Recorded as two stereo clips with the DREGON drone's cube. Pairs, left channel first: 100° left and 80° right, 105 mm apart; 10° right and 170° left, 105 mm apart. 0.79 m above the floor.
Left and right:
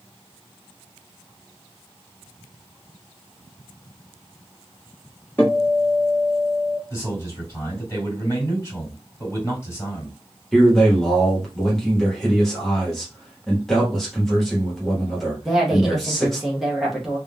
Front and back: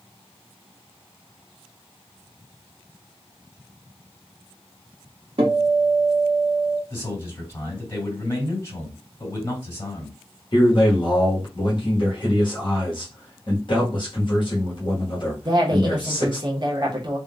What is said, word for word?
The soldiers replied that they would remain neutral, but would not disarm. Here they lolled, blinking their hideous eyes, and doubtless conversing with one another. There they innocent six... saying their repertoire.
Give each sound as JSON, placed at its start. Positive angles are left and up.
{"t": 5.4, "sound": "a guitar", "azimuth_deg": 170, "distance_m": 1.2}
{"t": 6.9, "sound": "a man speaking", "azimuth_deg": 40, "distance_m": 2.5}
{"t": 10.5, "sound": "a man speaking", "azimuth_deg": 15, "distance_m": 1.0}
{"t": 15.4, "sound": "a woman speaking", "azimuth_deg": -170, "distance_m": 0.8}